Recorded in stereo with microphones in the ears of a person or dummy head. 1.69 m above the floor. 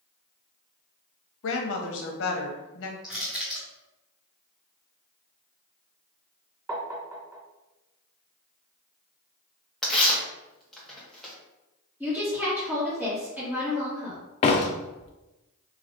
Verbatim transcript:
Grandmothers are better. Next. You just catch hold of this and run along home.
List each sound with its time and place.
1.4 s a woman speaking: 75° left (ahead or behind), 1.2 m
3.0 s crushing: 5° right (ahead or behind), 1.6 m
6.7 s tapping: 10° right (ahead or behind), 0.5 m
9.8 s tearing paper: centre (ahead or behind), 1.5 m
12.0 s a woman speaking: 10° right (ahead or behind), 1.7 m
14.4 s a door slam: 35° left (ahead or behind), 0.6 m